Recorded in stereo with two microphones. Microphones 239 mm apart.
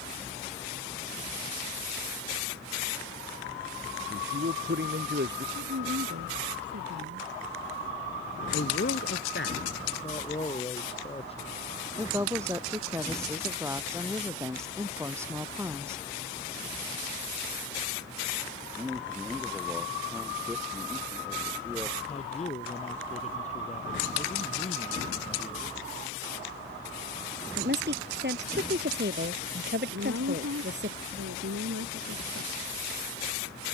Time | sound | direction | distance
4.1 | a man speaking | 50° right (ahead or behind) | ?
5.5 | a woman speaking | 75° right (ahead or behind) | ?
8.5 | a man speaking | 55° left (ahead or behind) | ?
10.0 | a man speaking | 25° left (ahead or behind) | ?
12.0 | a woman speaking | 10° right (ahead or behind) | ?
18.8 | a man speaking | 10° right (ahead or behind) | ?
22.1 | a man speaking | 30° left (ahead or behind) | ?
27.6 | a woman speaking | 45° right (ahead or behind) | ?
29.9 | a woman speaking | 85° right | ?